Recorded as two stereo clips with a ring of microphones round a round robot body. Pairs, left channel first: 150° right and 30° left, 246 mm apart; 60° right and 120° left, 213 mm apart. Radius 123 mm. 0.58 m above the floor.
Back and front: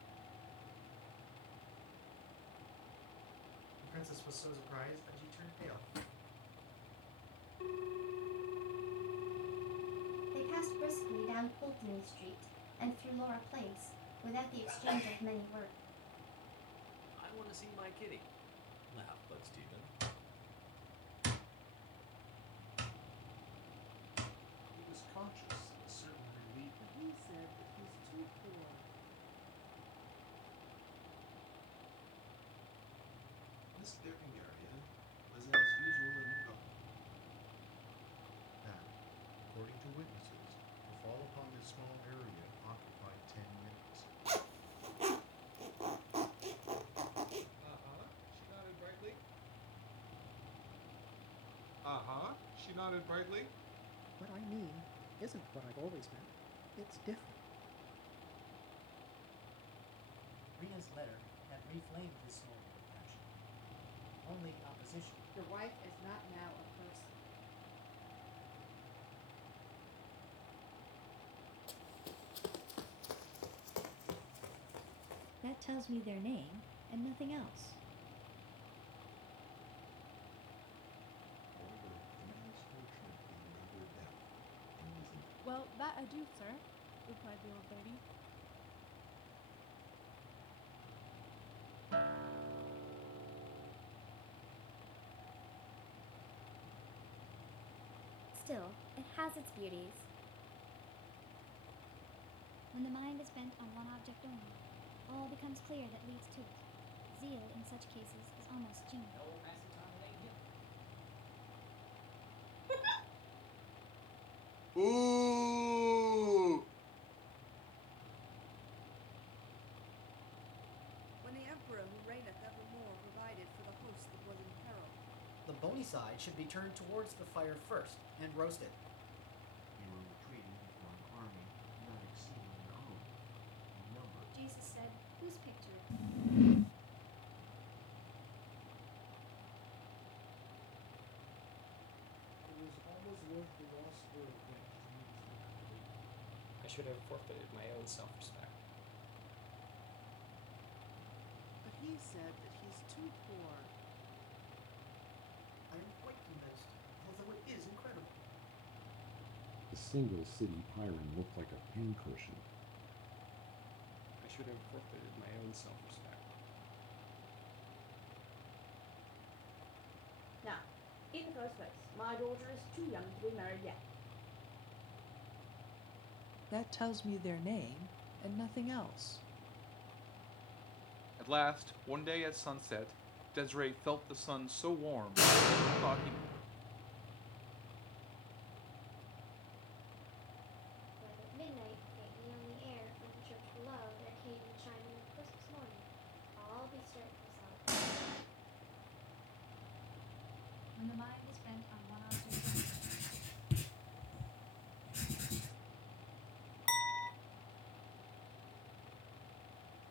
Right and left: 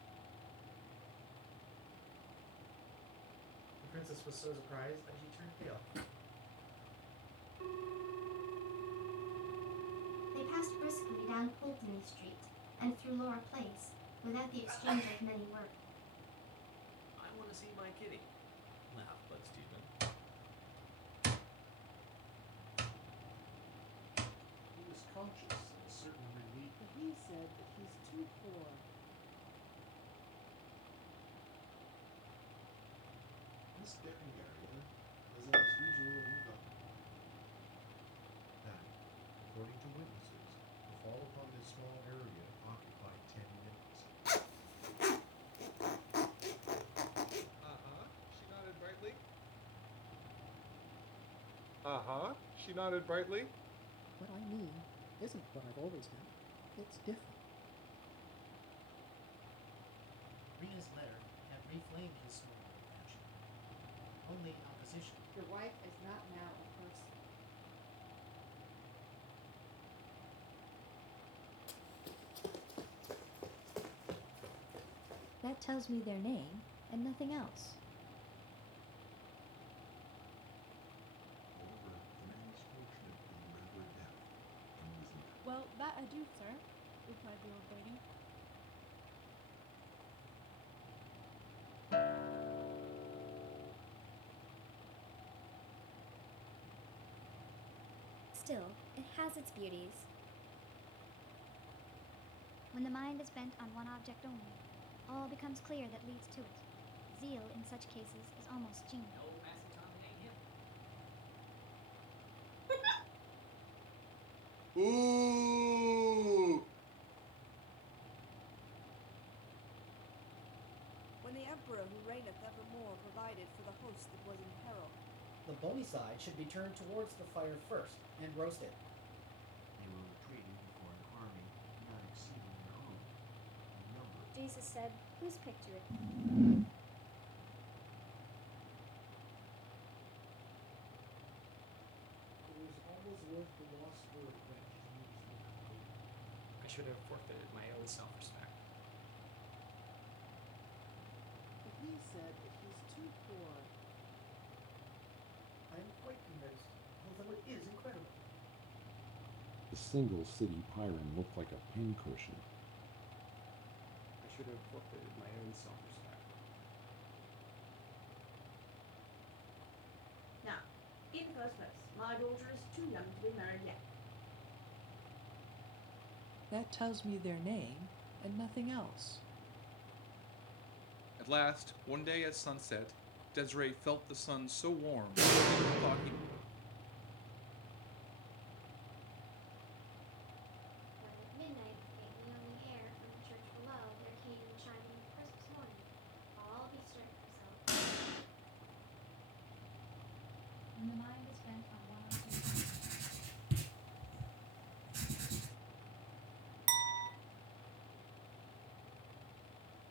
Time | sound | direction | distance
3.8 | a man speaking | 150° right | 6 m
5.6 | a drawer | 175° right | 5 m
7.6 | a ringtone | 165° left | 1.1 m
10.3 | a woman speaking | 85° right | 4 m
14.7 | a sneeze | 145° left | 3 m
17.2 | a man speaking | 100° right | 1.8 m
20.0 | an alarm clock | 80° left | 1.6 m
24.8 | a man speaking | 140° right | 4.5 m
26.8 | a woman speaking | 10° right | 1.0 m
33.8 | a man speaking | 165° right | 5 m
35.5 | a piano | 70° left | 0.5 m
38.6 | a man speaking | 110° right | 1.9 m
44.2 | a zipper | 30° right | 0.9 m
47.6 | a woman speaking | 25° right | 1.8 m
51.8 | a woman speaking | 40° left | 1.5 m
54.2 | a man speaking | 55° right | 0.5 m
60.6 | a man speaking | 70° right | 2.5 m
65.3 | a woman speaking | 165° left | 1.2 m
71.7 | running footsteps | 85° right | 0.9 m
75.4 | a woman speaking | straight ahead | 0.7 m
81.5 | a man speaking | 95° right | 3 m
85.4 | a woman speaking | 160° left | 0.6 m
91.9 | a guitar | 15° right | 0.5 m
98.3 | a woman speaking | 110° left | 0.9 m
102.7 | a woman speaking | 20° left | 0.7 m
109.1 | a man speaking | 75° right | 4 m
112.7 | a giggle | 90° left | 2.5 m
114.8 | a shout | 125° left | 1.2 m
121.2 | a woman speaking | 10° right | 0.9 m
125.5 | a man speaking | 175° right | 2 m
129.8 | a man speaking | 115° left | 4.5 m
134.3 | a woman speaking | 45° left | 1.7 m
135.9 | a whoosh | 165° right | 0.5 m
142.5 | a man speaking | 175° left | 1.5 m
146.6 | a man speaking | 145° left | 1.7 m
151.6 | a woman speaking | 130° right | 1.1 m
155.7 | a man speaking | 145° right | 3 m
159.7 | a man speaking | 70° left | 0.7 m
164.2 | a man speaking | 135° right | 0.9 m
170.4 | a woman speaking | 65° right | 1.7 m
176.5 | a woman speaking | 155° left | 0.7 m
181.2 | a man speaking | 55° right | 0.9 m
185.2 | a door slam | straight behind | 4.5 m
191.0 | a woman speaking | 120° left | 3 m
197.7 | a pop | 50° right | 4 m
200.8 | a woman speaking | 130° right | 4 m
202.1 | writing | 145° left | 4 m
206.7 | a clink | 125° left | 0.8 m